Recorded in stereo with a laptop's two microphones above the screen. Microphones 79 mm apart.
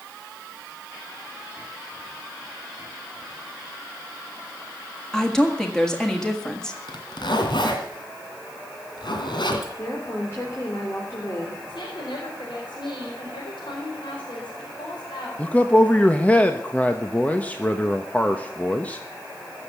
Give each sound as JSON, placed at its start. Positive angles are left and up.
{"t": 5.1, "sound": "a woman speaking", "side_deg": 10, "distance_m": 1.7}
{"t": 6.9, "sound": "a zipper", "side_deg": 70, "distance_m": 2.5}
{"t": 9.8, "sound": "a woman speaking", "side_deg": 30, "distance_m": 3.0}
{"t": 11.7, "sound": "a woman speaking", "side_deg": 85, "distance_m": 4.5}
{"t": 15.4, "sound": "a man speaking", "side_deg": 20, "distance_m": 0.9}